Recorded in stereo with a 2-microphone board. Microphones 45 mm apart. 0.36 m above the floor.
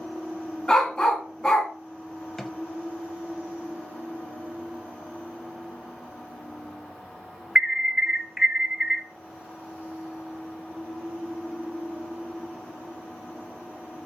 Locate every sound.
0.7 s a dog barking: 20° left (ahead or behind), 1.2 m
2.4 s a drawer: 5° left (ahead or behind), 0.7 m
7.5 s an alarm: 15° right (ahead or behind), 0.6 m